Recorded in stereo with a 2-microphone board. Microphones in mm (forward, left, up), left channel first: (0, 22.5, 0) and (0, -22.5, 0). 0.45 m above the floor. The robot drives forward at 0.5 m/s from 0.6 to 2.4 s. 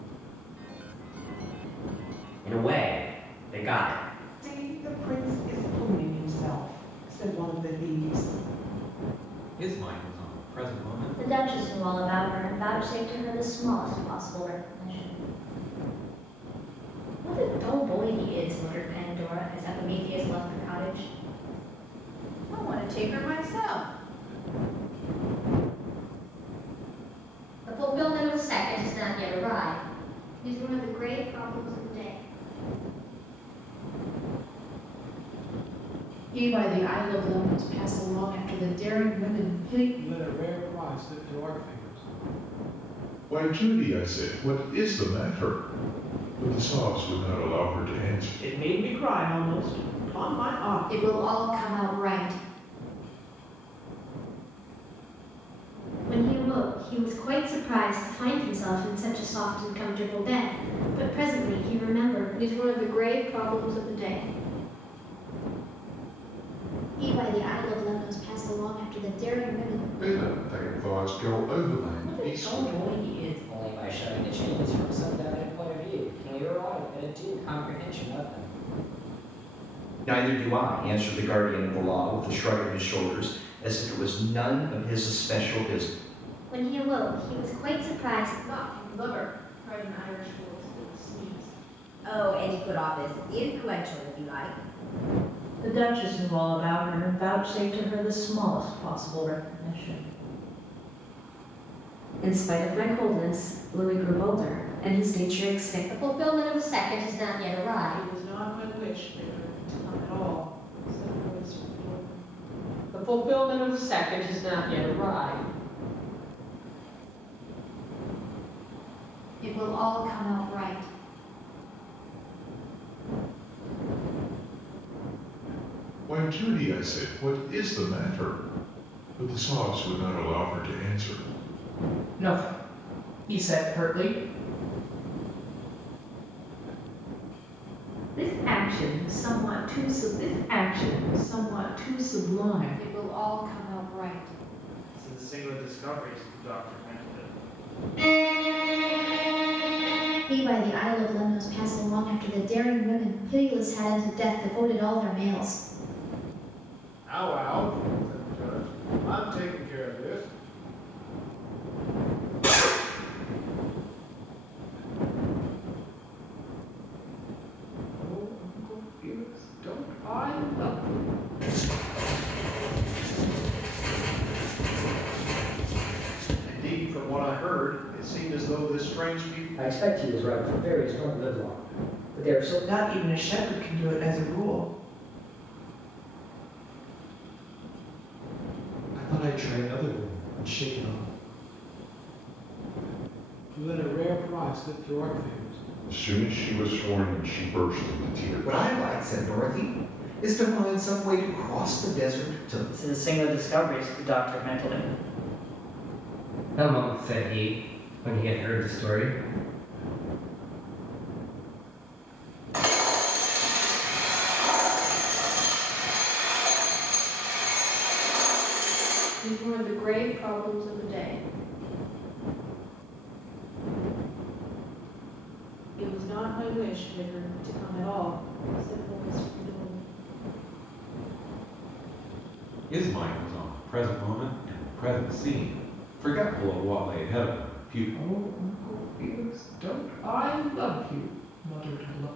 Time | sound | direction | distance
2.4 | a man speaking | 10° left (ahead or behind) | 1.2 m
4.4 | a woman speaking | centre (ahead or behind) | 1.9 m
9.6 | a man speaking | 20° left (ahead or behind) | 0.8 m
11.2 | a woman speaking | 30° left (ahead or behind) | 1.7 m
17.2 | a woman speaking | 50° right (ahead or behind) | 1.2 m
22.5 | a woman speaking | 5° right (ahead or behind) | 1.1 m
27.7 | a woman speaking | 30° left (ahead or behind) | 2.0 m
30.4 | a woman speaking | 15° right (ahead or behind) | 1.8 m
36.3 | a woman speaking | 15° left (ahead or behind) | 1.5 m
40.0 | a man speaking | 50° right (ahead or behind) | 1.2 m
43.3 | a man speaking | 35° left (ahead or behind) | 0.9 m
48.4 | a woman speaking | 20° left (ahead or behind) | 0.7 m
50.9 | a woman speaking | 10° right (ahead or behind) | 1.0 m
56.1 | a woman speaking | 35° left (ahead or behind) | 1.3 m
62.3 | a woman speaking | 40° left (ahead or behind) | 1.1 m
67.0 | a woman speaking | 10° right (ahead or behind) | 0.8 m
70.0 | a man speaking | 20° left (ahead or behind) | 1.2 m
72.0 | a woman speaking | 15° right (ahead or behind) | 0.9 m
73.5 | a man speaking | 25° left (ahead or behind) | 1.3 m
80.0 | a man speaking | 30° left (ahead or behind) | 1.3 m
86.5 | a woman speaking | 10° right (ahead or behind) | 1.2 m
88.4 | a woman speaking | 20° right (ahead or behind) | 1.2 m
92.0 | a woman speaking | 15° right (ahead or behind) | 1.0 m
95.6 | a woman speaking | 40° left (ahead or behind) | 1.5 m
102.2 | a woman speaking | 5° left (ahead or behind) | 1.1 m
105.9 | a woman speaking | 20° right (ahead or behind) | 0.8 m
107.9 | a woman speaking | 25° left (ahead or behind) | 1.8 m
112.9 | a woman speaking | 15° right (ahead or behind) | 1.2 m
119.4 | a woman speaking | 20° left (ahead or behind) | 1.2 m
126.1 | a man speaking | 5° left (ahead or behind) | 1.1 m
132.2 | a woman speaking | 60° right (ahead or behind) | 1.4 m
138.2 | a woman speaking | 35° right (ahead or behind) | 1.1 m
140.2 | a woman speaking | 40° left (ahead or behind) | 1.5 m
142.8 | a woman speaking | centre (ahead or behind) | 1.3 m
144.9 | a man speaking | 25° right (ahead or behind) | 1.4 m
148.0 | a violin | 30° left (ahead or behind) | 1.5 m
150.3 | a woman speaking | centre (ahead or behind) | 1.7 m
157.1 | a man speaking | 15° right (ahead or behind) | 1.2 m
162.4 | a zipper | 50° left (ahead or behind) | 0.7 m
167.9 | a woman speaking | 50° left (ahead or behind) | 1.1 m
171.4 | writing | 25° left (ahead or behind) | 0.5 m
176.4 | a man speaking | 25° left (ahead or behind) | 1.4 m
179.6 | a man speaking | 30° right (ahead or behind) | 1.1 m
182.7 | a woman speaking | 25° right (ahead or behind) | 1.6 m
188.9 | a man speaking | 10° right (ahead or behind) | 0.9 m
193.6 | a man speaking | 40° left (ahead or behind) | 1.0 m
195.9 | a man speaking | 40° left (ahead or behind) | 1.1 m
198.4 | a man speaking | 30° left (ahead or behind) | 1.2 m
202.7 | a man speaking | 35° left (ahead or behind) | 0.8 m
206.6 | a man speaking | 40° right (ahead or behind) | 1.5 m
212.5 | hammering | 65° right (ahead or behind) | 0.5 m
219.2 | a woman speaking | 25° left (ahead or behind) | 1.7 m
225.8 | a woman speaking | 45° left (ahead or behind) | 1.0 m
232.7 | a man speaking | 25° left (ahead or behind) | 1.0 m
237.9 | a woman speaking | 10° left (ahead or behind) | 2.0 m